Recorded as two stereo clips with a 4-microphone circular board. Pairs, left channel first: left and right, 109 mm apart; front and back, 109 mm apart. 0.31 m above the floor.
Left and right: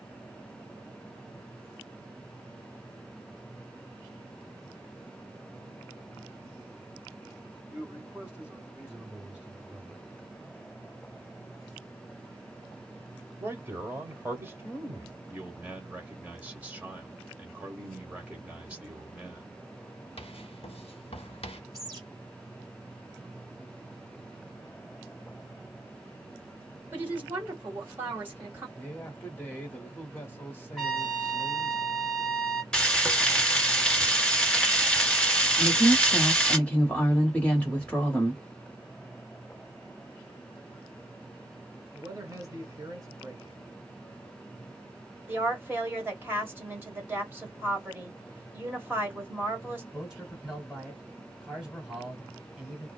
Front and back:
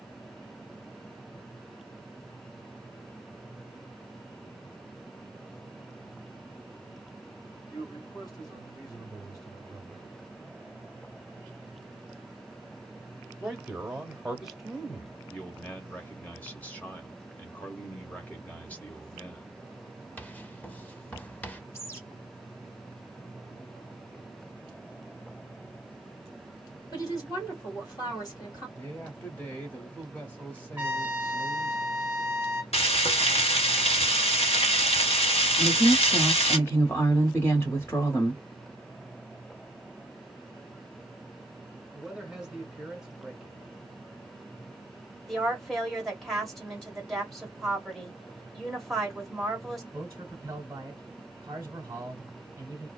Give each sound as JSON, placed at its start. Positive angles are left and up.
{"t": 7.7, "sound": "a man speaking", "azimuth_deg": -20, "distance_m": 1.9}
{"t": 13.4, "sound": "a man speaking", "azimuth_deg": -100, "distance_m": 0.9}
{"t": 15.3, "sound": "a man speaking", "azimuth_deg": -45, "distance_m": 1.0}
{"t": 20.2, "sound": "writing", "azimuth_deg": 75, "distance_m": 0.5}
{"t": 21.7, "sound": "a bird", "azimuth_deg": -50, "distance_m": 2.0}
{"t": 26.9, "sound": "a woman speaking", "azimuth_deg": -25, "distance_m": 1.9}
{"t": 28.8, "sound": "a man speaking", "azimuth_deg": 55, "distance_m": 1.1}
{"t": 30.8, "sound": "a trumpet", "azimuth_deg": 170, "distance_m": 1.0}
{"t": 32.7, "sound": "frying", "azimuth_deg": 10, "distance_m": 1.1}
{"t": 35.6, "sound": "a woman speaking", "azimuth_deg": 30, "distance_m": 1.0}
{"t": 41.9, "sound": "a man speaking", "azimuth_deg": -100, "distance_m": 1.2}
{"t": 45.3, "sound": "a woman speaking", "azimuth_deg": -90, "distance_m": 1.1}
{"t": 49.9, "sound": "a man speaking", "azimuth_deg": 180, "distance_m": 1.0}